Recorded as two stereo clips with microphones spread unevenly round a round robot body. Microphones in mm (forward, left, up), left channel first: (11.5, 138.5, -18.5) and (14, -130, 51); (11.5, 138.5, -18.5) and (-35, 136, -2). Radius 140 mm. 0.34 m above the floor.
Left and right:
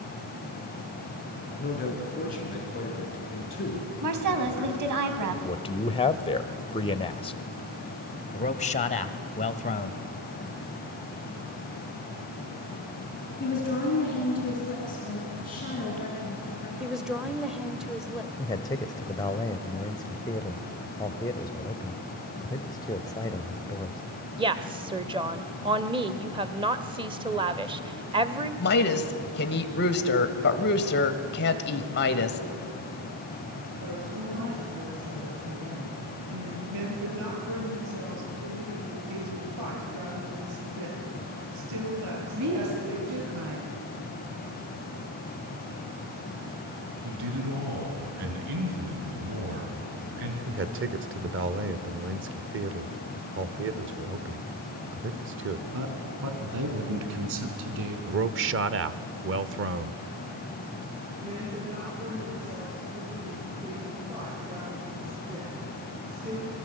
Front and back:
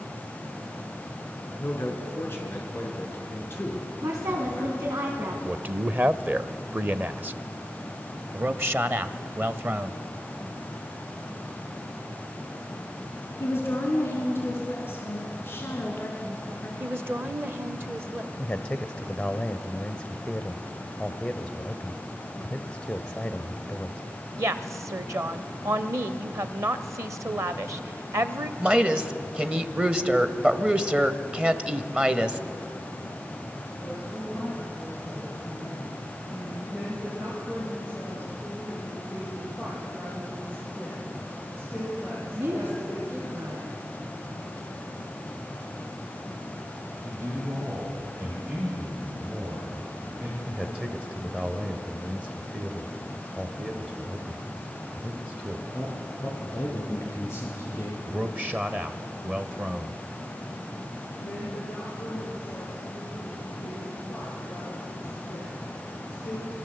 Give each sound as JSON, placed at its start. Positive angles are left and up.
{"t": 1.5, "sound": "a man speaking", "azimuth_deg": 35, "distance_m": 4.0}
{"t": 4.0, "sound": "a woman speaking", "azimuth_deg": -120, "distance_m": 3.0}
{"t": 5.4, "sound": "a man speaking", "azimuth_deg": 120, "distance_m": 1.0}
{"t": 8.3, "sound": "a man speaking", "azimuth_deg": 135, "distance_m": 1.3}
{"t": 13.4, "sound": "a woman speaking", "azimuth_deg": 35, "distance_m": 4.0}
{"t": 16.8, "sound": "a woman speaking", "azimuth_deg": 155, "distance_m": 1.1}
{"t": 18.4, "sound": "a man speaking", "azimuth_deg": 40, "distance_m": 1.1}
{"t": 24.4, "sound": "a woman speaking", "azimuth_deg": -170, "distance_m": 1.1}
{"t": 28.6, "sound": "a woman speaking", "azimuth_deg": 105, "distance_m": 1.4}
{"t": 33.8, "sound": "a woman speaking", "azimuth_deg": -60, "distance_m": 7.5}
{"t": 36.7, "sound": "a woman speaking", "azimuth_deg": -80, "distance_m": 9.5}
{"t": 42.3, "sound": "a woman speaking", "azimuth_deg": -130, "distance_m": 3.0}
{"t": 47.0, "sound": "a man speaking", "azimuth_deg": -95, "distance_m": 6.0}
{"t": 50.5, "sound": "a man speaking", "azimuth_deg": -75, "distance_m": 1.4}
{"t": 55.7, "sound": "a man speaking", "azimuth_deg": -60, "distance_m": 4.0}
{"t": 58.1, "sound": "a man speaking", "azimuth_deg": -100, "distance_m": 0.9}
{"t": 61.2, "sound": "a woman speaking", "azimuth_deg": -20, "distance_m": 7.5}